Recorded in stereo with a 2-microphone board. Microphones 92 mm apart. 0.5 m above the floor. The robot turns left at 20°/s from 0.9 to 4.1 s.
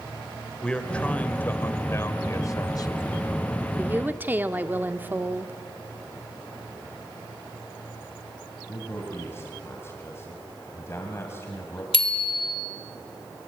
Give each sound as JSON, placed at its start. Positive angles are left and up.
{"t": 0.6, "sound": "a man speaking", "azimuth_deg": 170, "distance_m": 1.6}
{"t": 3.8, "sound": "a woman speaking", "side_deg": -20, "distance_m": 0.8}
{"t": 8.7, "sound": "a man speaking", "side_deg": 30, "distance_m": 2.5}
{"t": 11.9, "sound": "a bicycle bell", "side_deg": 75, "distance_m": 2.0}